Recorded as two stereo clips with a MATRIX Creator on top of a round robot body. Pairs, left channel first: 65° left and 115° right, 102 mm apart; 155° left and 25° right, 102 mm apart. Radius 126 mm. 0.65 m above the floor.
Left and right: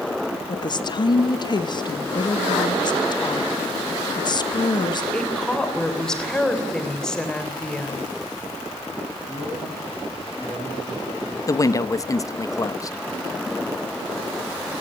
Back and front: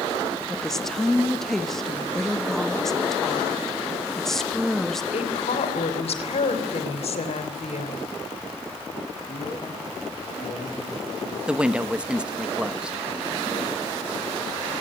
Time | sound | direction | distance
0.5 | a woman speaking | 70° left | 1.5 m
5.1 | a woman speaking | 150° left | 3 m
9.3 | a man speaking | 140° left | 6.5 m
11.5 | a woman speaking | 50° left | 1.1 m